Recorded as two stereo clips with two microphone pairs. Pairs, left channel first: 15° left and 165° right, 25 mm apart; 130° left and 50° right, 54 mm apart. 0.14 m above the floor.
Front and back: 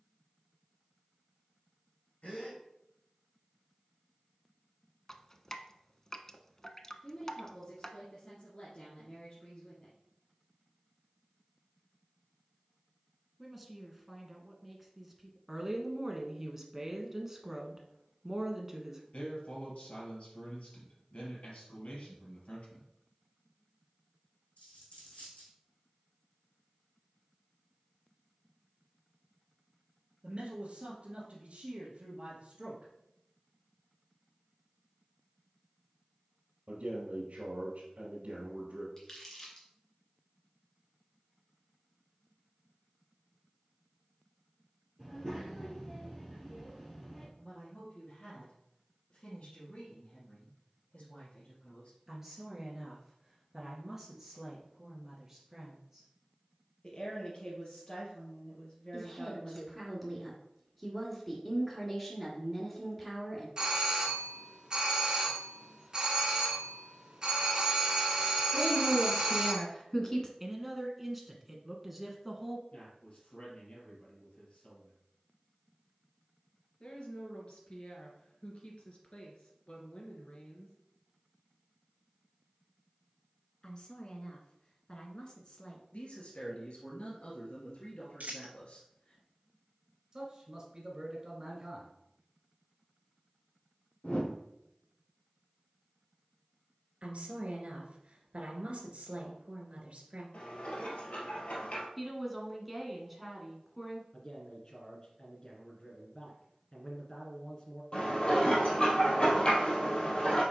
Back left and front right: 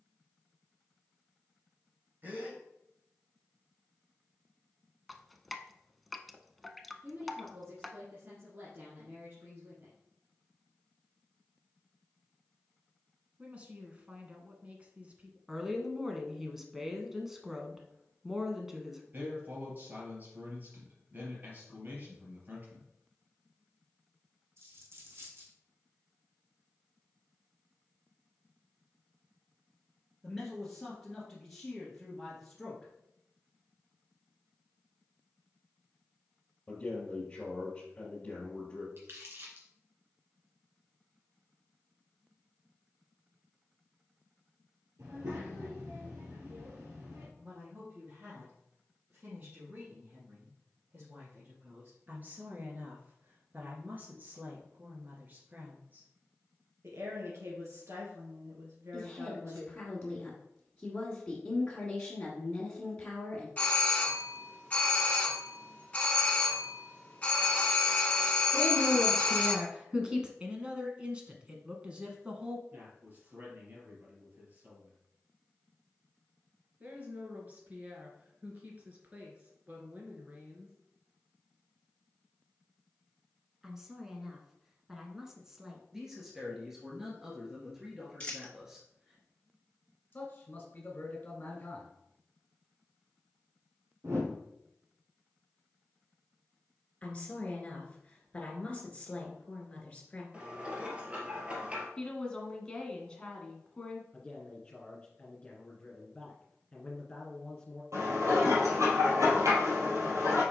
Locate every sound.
2.2 s a gasp: 5° left, 3 m
5.1 s dripping: 40° left, 0.5 m
7.0 s a woman speaking: 25° right, 1.9 m
13.4 s a woman speaking: 80° right, 1.3 m
15.5 s a woman speaking: 120° right, 1.1 m
19.1 s a man speaking: straight ahead, 3.5 m
24.6 s a dropped coin: 15° right, 3.5 m
30.2 s a man speaking: 145° right, 1.7 m
36.7 s a man speaking: 170° right, 2 m
39.0 s crumpling: 45° right, 2.5 m
45.0 s a child speaking: 60° right, 2.5 m
47.4 s a woman speaking: 5° right, 3 m
52.1 s a woman speaking: 95° right, 2.5 m
56.8 s a woman speaking: 35° right, 3.5 m
58.9 s a woman speaking: 75° left, 1.5 m
63.6 s a doorbell: 170° left, 1.7 m
68.5 s a woman speaking: straight ahead, 1.4 m
70.4 s a man speaking: 85° right, 1.2 m
72.7 s a man speaking: straight ahead, 3.5 m
76.8 s a woman speaking: straight ahead, 2.5 m
83.6 s a woman speaking: 30° left, 1.5 m
85.9 s a man speaking: 30° left, 1.9 m
88.2 s a dropped coin: 155° right, 1.0 m
90.1 s a man speaking: 150° left, 1.6 m
94.0 s a whoosh: 20° right, 2 m
97.0 s a woman speaking: 165° right, 1.9 m
100.3 s dishes clattering: 15° left, 1.9 m
102.0 s a woman speaking: 90° left, 1.4 m
104.1 s a man speaking: 75° left, 2 m
107.9 s dishes clattering: 35° right, 3 m